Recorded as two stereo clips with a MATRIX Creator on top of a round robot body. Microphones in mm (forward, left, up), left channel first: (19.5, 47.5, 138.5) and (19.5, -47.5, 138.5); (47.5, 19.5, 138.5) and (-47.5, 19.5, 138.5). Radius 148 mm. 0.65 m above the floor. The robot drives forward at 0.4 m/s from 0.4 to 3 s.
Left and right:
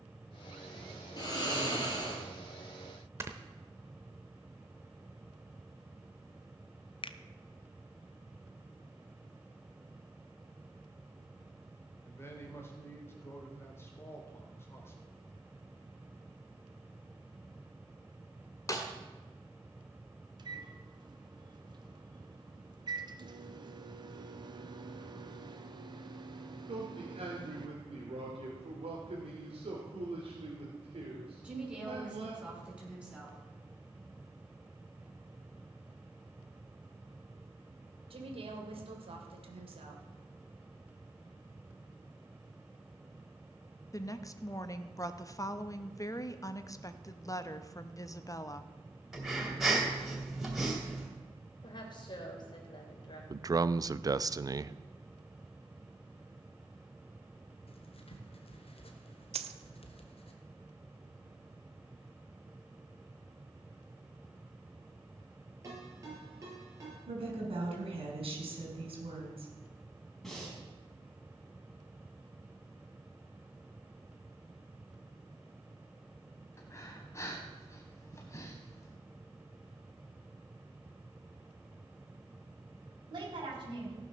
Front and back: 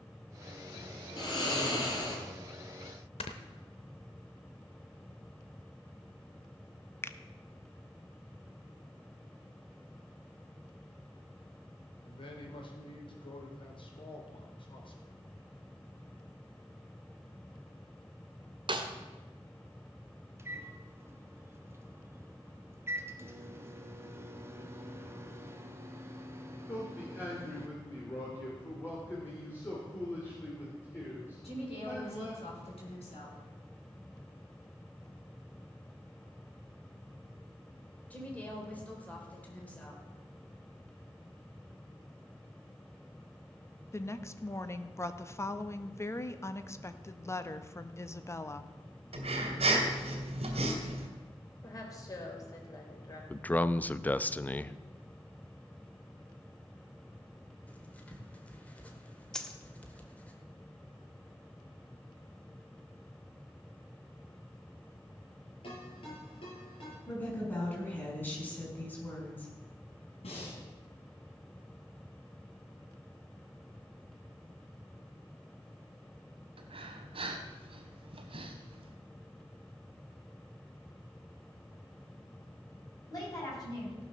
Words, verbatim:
Then he must need to go to that smallpox hospital. Don't be angry with me, Roger, for welcoming you so foolishly with tears. Jimmy Dale had his hands off to himself. Jimmy Dale whistled softly to himself. The next morning brought the following very unexpected letter from Isabella. Perhaps so, said Leonard. Drums of Destiny. Rebecca bowed her head as she said these words. Late that afternoon,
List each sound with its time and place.
1.2 s snoring: 40° left, 4 m; by 2.2 s 45° left, 4 m
3.2 s snoring: 25° right, 0.8 m
7.0 s a finger snap: 65° left, 0.7 m
12.0 s a man speaking: 25° left, 3 m
18.7 s a snare drum: 145° left, 1.8 m
20.4 s a microwave: 120° right, 1.3 m
26.7 s a man speaking: 70° right, 3 m
31.4 s a woman speaking: 10° right, 7 m
38.1 s a woman speaking: 75° right, 3 m
43.9 s a woman speaking: 50° left, 1.1 m
49.1 s breathing: 175° right, 2.5 m
51.6 s a woman speaking: 55° left, 3.5 m
53.3 s a man speaking: 65° right, 0.7 m
57.7 s writing: 75° left, 1.6 m
59.3 s a dropped coin: 85° right, 0.8 m
65.6 s a ringtone: 30° right, 7.5 m
67.1 s a woman speaking: 70° right, 6 m
70.2 s breathing: 5° left, 4.5 m
76.6 s breathing: 155° left, 1.0 m
83.1 s a woman speaking: 50° right, 5.5 m